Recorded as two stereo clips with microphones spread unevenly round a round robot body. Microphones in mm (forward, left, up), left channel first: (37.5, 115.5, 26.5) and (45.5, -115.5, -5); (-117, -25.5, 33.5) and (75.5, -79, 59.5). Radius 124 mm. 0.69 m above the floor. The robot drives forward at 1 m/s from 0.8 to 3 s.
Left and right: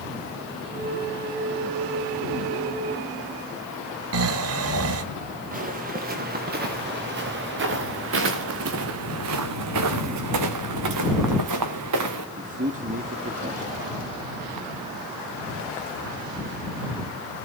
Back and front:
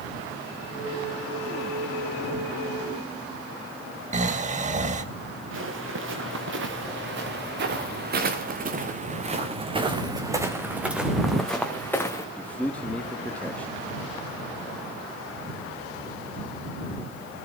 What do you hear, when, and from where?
4.1 s snoring: 70° right, 1.9 m
5.5 s footsteps: 30° right, 5 m; by 12.3 s 120° right, 3.5 m
12.4 s a man speaking: 120° right, 1.4 m